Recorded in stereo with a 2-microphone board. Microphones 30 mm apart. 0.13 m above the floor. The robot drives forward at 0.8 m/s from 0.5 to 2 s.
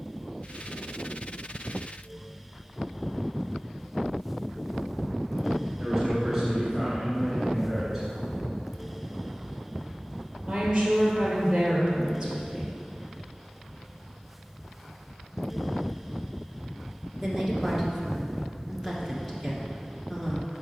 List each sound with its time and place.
5.8 s a man speaking: 15° right (ahead or behind), 1.7 m
10.5 s a woman speaking: 20° right (ahead or behind), 2.5 m
17.2 s a woman speaking: centre (ahead or behind), 1.5 m